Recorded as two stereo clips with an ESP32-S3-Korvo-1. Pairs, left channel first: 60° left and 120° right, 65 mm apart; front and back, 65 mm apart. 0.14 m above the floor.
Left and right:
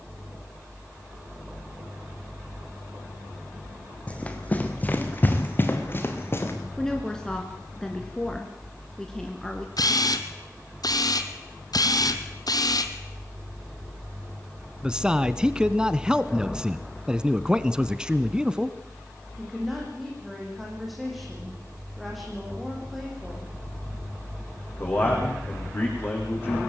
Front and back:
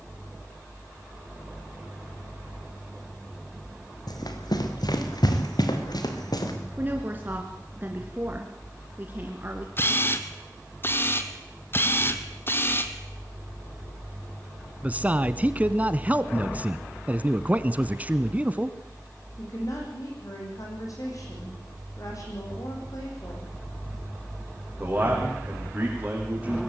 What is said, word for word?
We're no worse off than before we came, are we? Besides, he could not help noticing that his new acquaintance was extremely beautiful. He could not meet her in conversation, rational or playful. The Latin and Greek languages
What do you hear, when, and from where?
4.1 s running footsteps: 10° right, 3.5 m; by 6.5 s 10° left, 4 m
6.8 s a woman speaking: 135° left, 2.0 m
9.8 s a camera shutter: 55° left, 1.4 m
14.8 s a man speaking: 175° right, 1.0 m
19.4 s a woman speaking: 30° right, 8.5 m
24.8 s a man speaking: 115° left, 6.5 m